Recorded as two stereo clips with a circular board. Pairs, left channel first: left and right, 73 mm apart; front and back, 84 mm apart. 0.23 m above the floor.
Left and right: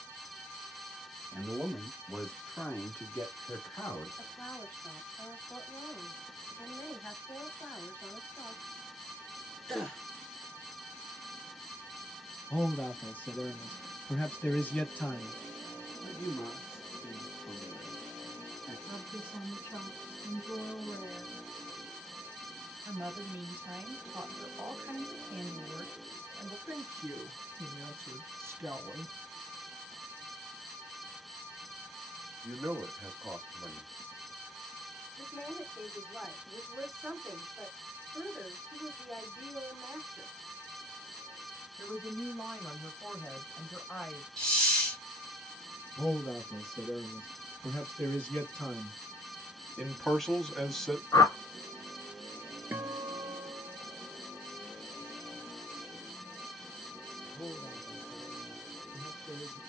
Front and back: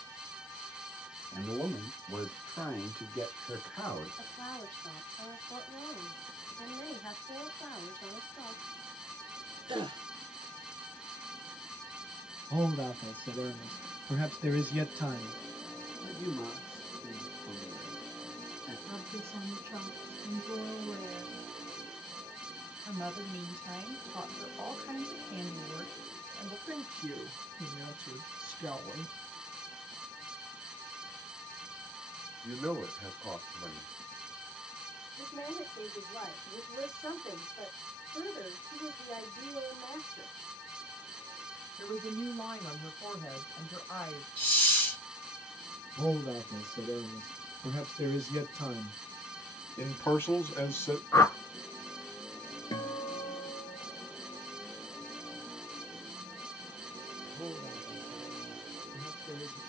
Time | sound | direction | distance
1.3 | a man speaking | 145° right | 1.6 m
4.2 | a woman speaking | 50° left | 1.3 m
9.7 | a gasp | 175° left | 0.8 m
12.5 | a man speaking | 130° left | 1.0 m
16.0 | a man speaking | 115° left | 1.4 m
18.9 | a woman speaking | 140° left | 1.2 m
22.9 | a woman speaking | 140° right | 1.4 m
26.7 | a woman speaking | 110° right | 1.9 m
32.4 | a man speaking | 130° right | 1.0 m
35.2 | a woman speaking | 10° right | 1.3 m
41.8 | a woman speaking | 45° left | 1.3 m
44.4 | a hiss | 25° left | 1.7 m
46.0 | a man speaking | 160° left | 1.4 m
49.8 | a man speaking | 5° left | 1.0 m
51.1 | a whoosh | 55° left | 0.5 m
52.7 | a guitar | 25° right | 0.8 m
57.3 | a man speaking | 115° left | 2.0 m